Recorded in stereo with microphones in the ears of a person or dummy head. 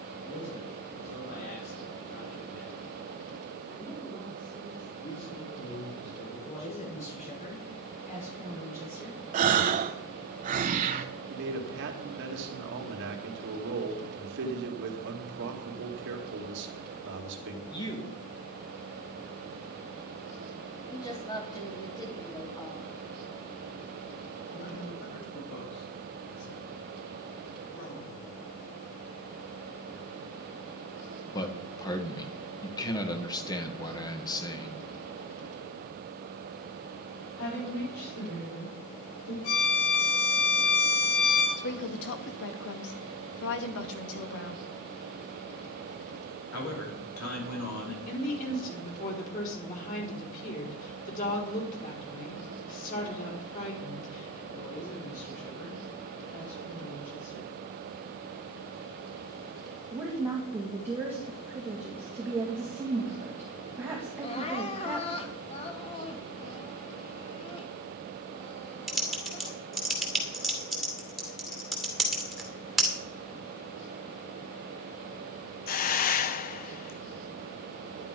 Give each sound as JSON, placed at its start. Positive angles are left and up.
{"t": 0.2, "sound": "a man speaking", "side_deg": 85, "distance_m": 5.5}
{"t": 3.7, "sound": "a woman speaking", "side_deg": 5, "distance_m": 4.5}
{"t": 5.0, "sound": "a man speaking", "side_deg": 35, "distance_m": 4.0}
{"t": 6.4, "sound": "a woman speaking", "side_deg": 40, "distance_m": 6.5}
{"t": 9.3, "sound": "a gasp", "side_deg": -40, "distance_m": 1.0}
{"t": 11.3, "sound": "a man speaking", "side_deg": -65, "distance_m": 2.5}
{"t": 17.7, "sound": "a man speaking", "side_deg": 20, "distance_m": 2.5}
{"t": 20.9, "sound": "a woman speaking", "side_deg": 20, "distance_m": 3.0}
{"t": 24.5, "sound": "a man speaking", "side_deg": 65, "distance_m": 8.5}
{"t": 31.3, "sound": "a man speaking", "side_deg": 20, "distance_m": 1.8}
{"t": 37.4, "sound": "a woman speaking", "side_deg": 80, "distance_m": 8.5}
{"t": 39.4, "sound": "a violin", "side_deg": 75, "distance_m": 9.0}
{"t": 41.6, "sound": "a woman speaking", "side_deg": 65, "distance_m": 1.9}
{"t": 46.5, "sound": "a man speaking", "side_deg": 85, "distance_m": 4.5}
{"t": 48.1, "sound": "a woman speaking", "side_deg": 40, "distance_m": 4.0}
{"t": 54.5, "sound": "a woman speaking", "side_deg": 85, "distance_m": 6.0}
{"t": 59.9, "sound": "a woman speaking", "side_deg": -10, "distance_m": 2.0}
{"t": 64.2, "sound": "crying", "side_deg": 30, "distance_m": 1.3}
{"t": 68.9, "sound": "typing on a keyboard", "side_deg": 0, "distance_m": 2.5}
{"t": 75.7, "sound": "a hiss", "side_deg": 45, "distance_m": 0.5}